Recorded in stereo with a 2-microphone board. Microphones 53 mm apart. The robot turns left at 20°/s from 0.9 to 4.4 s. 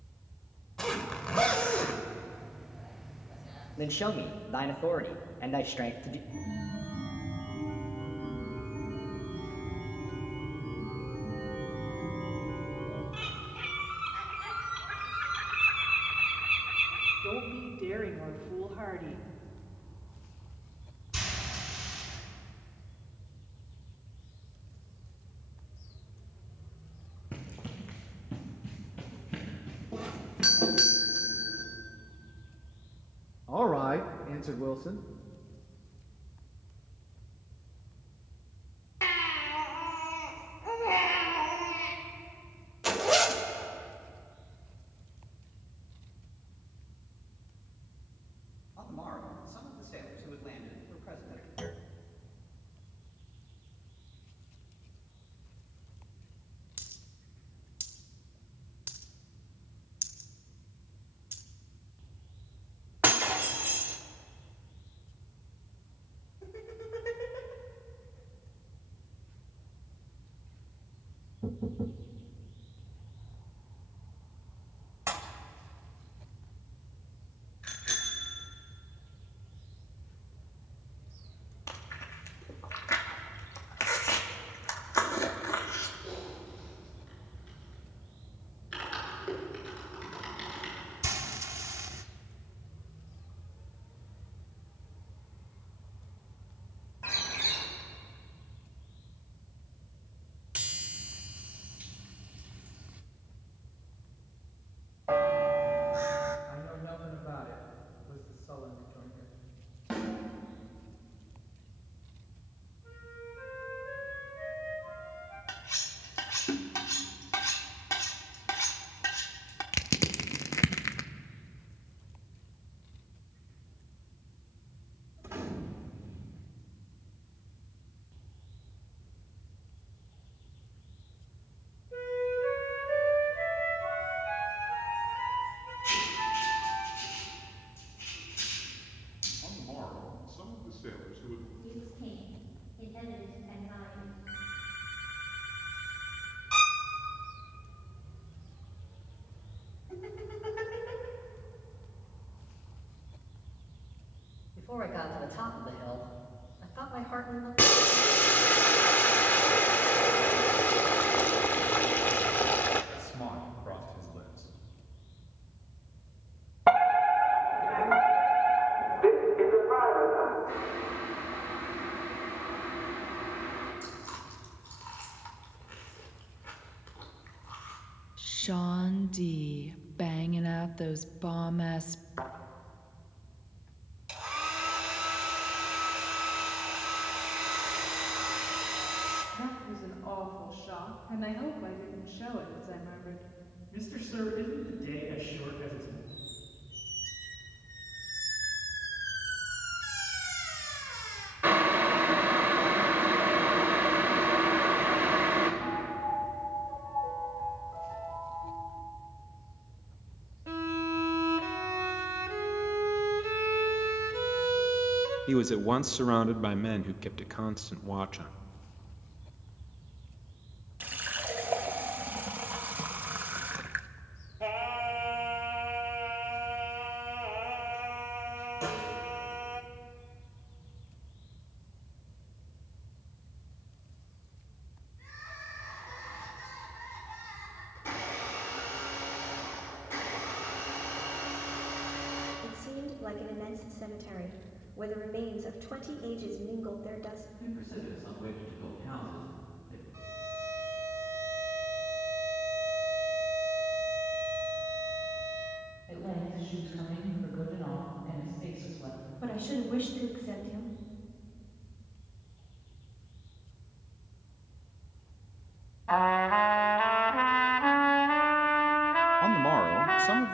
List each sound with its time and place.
0.8 s a zipper: 10° left (ahead or behind), 1.9 m; by 2.0 s 35° left (ahead or behind), 1.9 m
3.8 s a man speaking: 60° left (ahead or behind), 1.3 m; by 6.2 s 50° left (ahead or behind), 1.3 m
6.3 s a chime: 40° left (ahead or behind), 5 m
13.1 s a bird: 5° right (ahead or behind), 5.5 m
17.2 s a woman speaking: 25° right (ahead or behind), 2.5 m
21.1 s frying: 5° left (ahead or behind), 7 m
27.3 s running footsteps: 30° left (ahead or behind), 3 m; by 30.8 s 15° left (ahead or behind), 8 m
29.9 s a doorbell: 15° right (ahead or behind), 1.9 m
33.5 s a man speaking: 15° left (ahead or behind), 0.9 m
39.0 s a baby crying: 70° left (ahead or behind), 2 m
42.8 s a zipper: 5° right (ahead or behind), 1.4 m
48.8 s a man speaking: 45° left (ahead or behind), 5.5 m
51.6 s a clunk: 15° left (ahead or behind), 0.8 m
56.8 s a dropped coin: 45° right (ahead or behind), 0.9 m
63.0 s breaking glass: 35° right (ahead or behind), 1.0 m
66.4 s laughter: 80° left, 3.5 m
71.4 s knocking: 50° right (ahead or behind), 0.8 m
75.1 s a pop: 65° right (ahead or behind), 1.5 m
77.6 s a bicycle bell: 20° left (ahead or behind), 3 m
81.7 s chewing: 75° left (ahead or behind), 1.4 m
86.0 s typing on a keyboard: 20° left (ahead or behind), 7.5 m
91.0 s frying: 75° right (ahead or behind), 0.8 m
97.0 s a bird: 60° left (ahead or behind), 3.5 m
100.5 s a chime: 30° right (ahead or behind), 0.7 m
105.1 s a bell: 50° right (ahead or behind), 1.1 m
106.5 s a woman speaking: 55° left (ahead or behind), 4 m
109.9 s a snare drum: 15° left (ahead or behind), 6.5 m
112.8 s a flute: 55° left (ahead or behind), 5.5 m
115.5 s cutlery clinking: 70° left (ahead or behind), 1.1 m
119.7 s crushing: 85° left, 0.6 m
125.2 s a gunshot: 60° right (ahead or behind), 1.7 m
131.9 s a flute: 55° left (ahead or behind), 8.5 m
135.8 s writing: 55° left (ahead or behind), 6.5 m
139.4 s a man speaking: 25° left (ahead or behind), 2 m
141.6 s a woman speaking: 80° left, 5.5 m
144.3 s a phone ringing: 60° left (ahead or behind), 4.5 m
146.5 s a violin: 20° left (ahead or behind), 1.1 m
149.9 s laughter: 35° left (ahead or behind), 6 m
154.6 s a man speaking: 40° left (ahead or behind), 4 m
157.6 s boiling: 40° left (ahead or behind), 0.6 m
162.9 s a man speaking: 65° left (ahead or behind), 3.5 m
166.7 s a fire alarm: 10° right (ahead or behind), 1.7 m
170.5 s boiling: 55° left (ahead or behind), 8.5 m
173.8 s chewing: 40° left (ahead or behind), 2 m
178.2 s a woman speaking: 20° left (ahead or behind), 0.5 m
182.2 s a thud: 70° left (ahead or behind), 2 m
184.1 s a hair dryer: 20° right (ahead or behind), 3 m
189.3 s a woman speaking: 75° left (ahead or behind), 2 m
193.7 s a man speaking: 85° left, 9 m
196.1 s a squeak: 75° left (ahead or behind), 3 m
201.4 s boiling: 40° right (ahead or behind), 1.5 m
205.6 s a piano: 25° left (ahead or behind), 3 m
210.5 s a violin: 65° right (ahead or behind), 1.1 m
215.3 s a man speaking: 10° right (ahead or behind), 0.5 m
220.8 s a running tap: 35° right (ahead or behind), 0.5 m
224.4 s singing: 55° right (ahead or behind), 1.6 m
228.6 s a snare drum: 75° left (ahead or behind), 3.5 m
235.0 s crying: 55° left (ahead or behind), 6.5 m
237.8 s a blender: 50° left (ahead or behind), 8.5 m
242.4 s a woman speaking: 50° right (ahead or behind), 2 m
247.4 s a man speaking: 85° left, 7 m
249.9 s a violin: 85° right, 1.6 m
255.9 s a woman speaking: 35° left (ahead or behind), 5.5 m
259.2 s a woman speaking: 35° left (ahead or behind), 5 m
265.9 s a trumpet: 25° left (ahead or behind), 1.0 m
269.2 s a man speaking: 40° left (ahead or behind), 0.5 m